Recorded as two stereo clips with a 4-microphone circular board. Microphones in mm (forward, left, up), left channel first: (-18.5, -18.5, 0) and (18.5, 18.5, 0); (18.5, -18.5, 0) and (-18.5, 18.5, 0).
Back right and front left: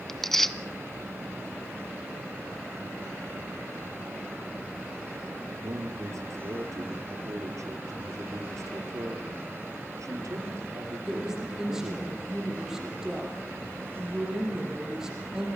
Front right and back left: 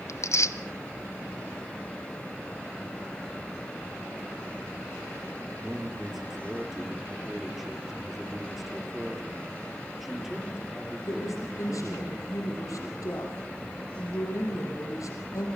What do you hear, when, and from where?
0.1 s tearing paper: 50° right, 1.0 m
5.6 s a man speaking: 50° left, 5.5 m
11.1 s a woman speaking: 35° right, 6.5 m